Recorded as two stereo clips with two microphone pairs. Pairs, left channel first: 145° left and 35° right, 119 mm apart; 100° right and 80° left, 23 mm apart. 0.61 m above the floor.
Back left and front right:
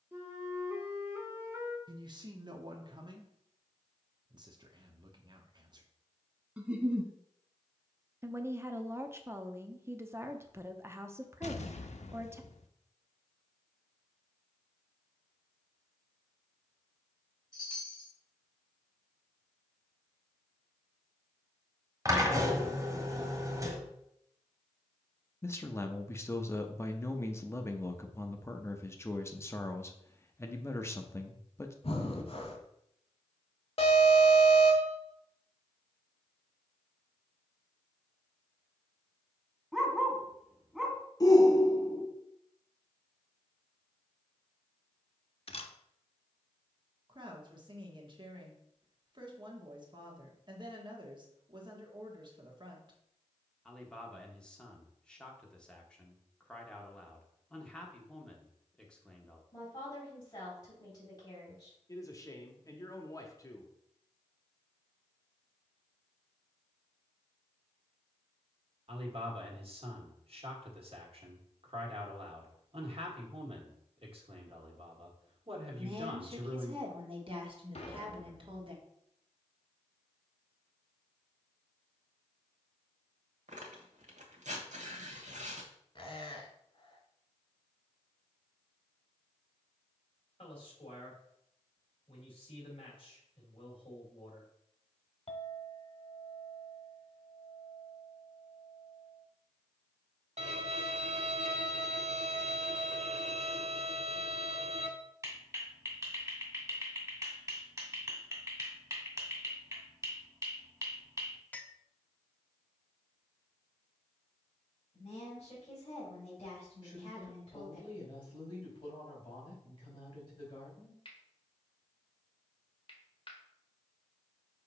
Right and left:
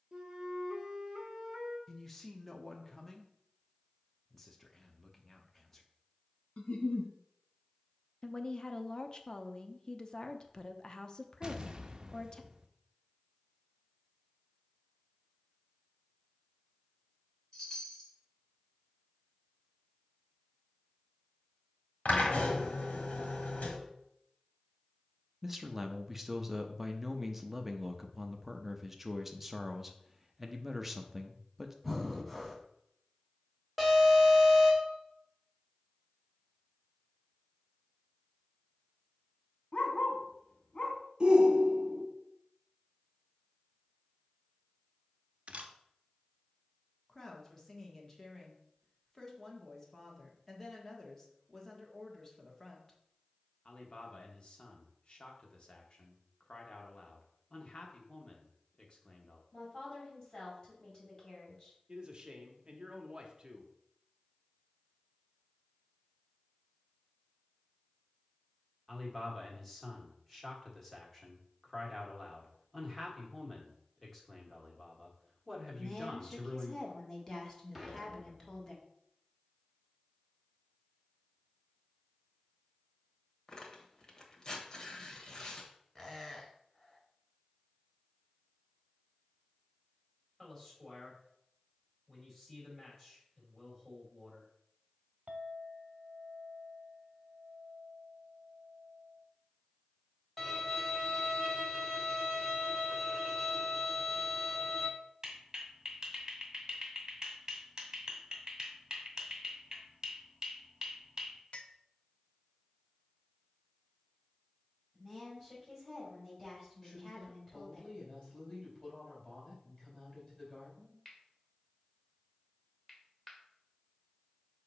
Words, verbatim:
"Can you see no one coming?" And Sister Anne, looking out, answered. And when he had a large following, he desired to put up a house of prayer, or a temple. Mister Lamel bestows a by no means loving look upon the partner of his joys and sorrows, and he mutters something, but Crowds were singing and cheering. First one boy's father, and then another's, was under orders for the front. Ali Baba and his son, shocked at this action, cried out aloud. "Unhappy woman!" exclaimed Ali. "My father himself took me to the carriage." "It is a shame, and your own wife too." Ali Baba and his son, shocked at this action, cried out aloud. "Unhappy woman!" exclaimed Ali Baba. "What have the you man done shook to ruin..." his head when they dashed into the cabin and told their Tell us, squire, when you see the match, and will hold water. The man shook his head when they dashed into the cabin and told their and ask Lily to put on our bonnet and come out into the garden?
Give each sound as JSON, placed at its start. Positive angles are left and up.
{"t": 0.1, "sound": "a flute", "azimuth_deg": 30, "distance_m": 1.0}
{"t": 1.9, "sound": "a man speaking", "azimuth_deg": -15, "distance_m": 0.8}
{"t": 6.6, "sound": "a giggle", "azimuth_deg": -115, "distance_m": 1.0}
{"t": 8.2, "sound": "a woman speaking", "azimuth_deg": -75, "distance_m": 0.6}
{"t": 11.4, "sound": "an explosion", "azimuth_deg": 130, "distance_m": 0.5}
{"t": 17.5, "sound": "a chime", "azimuth_deg": -165, "distance_m": 2.0}
{"t": 22.1, "sound": "a drill", "azimuth_deg": -95, "distance_m": 1.5}
{"t": 25.4, "sound": "a man speaking", "azimuth_deg": 130, "distance_m": 0.7}
{"t": 31.8, "sound": "breathing", "azimuth_deg": 170, "distance_m": 0.9}
{"t": 33.8, "sound": "an alarm", "azimuth_deg": 165, "distance_m": 2.5}
{"t": 39.7, "sound": "a dog barking", "azimuth_deg": -125, "distance_m": 1.3}
{"t": 41.2, "sound": "a shout", "azimuth_deg": 100, "distance_m": 0.9}
{"t": 45.5, "sound": "a camera shutter", "azimuth_deg": 110, "distance_m": 0.6}
{"t": 47.1, "sound": "a woman speaking", "azimuth_deg": -30, "distance_m": 1.4}
{"t": 53.6, "sound": "a man speaking", "azimuth_deg": -135, "distance_m": 1.3}
{"t": 59.5, "sound": "a woman speaking", "azimuth_deg": -160, "distance_m": 3.5}
{"t": 61.9, "sound": "a man speaking", "azimuth_deg": 100, "distance_m": 1.0}
{"t": 68.9, "sound": "a man speaking", "azimuth_deg": -15, "distance_m": 1.7}
{"t": 75.7, "sound": "a woman speaking", "azimuth_deg": -35, "distance_m": 1.6}
{"t": 77.8, "sound": "dishes clattering", "azimuth_deg": 170, "distance_m": 1.3}
{"t": 83.5, "sound": "tearing paper", "azimuth_deg": -35, "distance_m": 1.2}
{"t": 86.0, "sound": "a squeak", "azimuth_deg": -175, "distance_m": 1.2}
{"t": 90.4, "sound": "a man speaking", "azimuth_deg": 180, "distance_m": 3.0}
{"t": 95.3, "sound": "a clink", "azimuth_deg": 110, "distance_m": 1.0}
{"t": 100.4, "sound": "a violin", "azimuth_deg": -20, "distance_m": 1.4}
{"t": 105.2, "sound": "a clap", "azimuth_deg": 25, "distance_m": 2.0}
{"t": 111.5, "sound": "a clink", "azimuth_deg": -140, "distance_m": 0.5}
{"t": 114.9, "sound": "a woman speaking", "azimuth_deg": 180, "distance_m": 4.0}
{"t": 116.8, "sound": "a woman speaking", "azimuth_deg": -165, "distance_m": 3.5}
{"t": 121.0, "sound": "cutlery clinking", "azimuth_deg": -175, "distance_m": 1.3}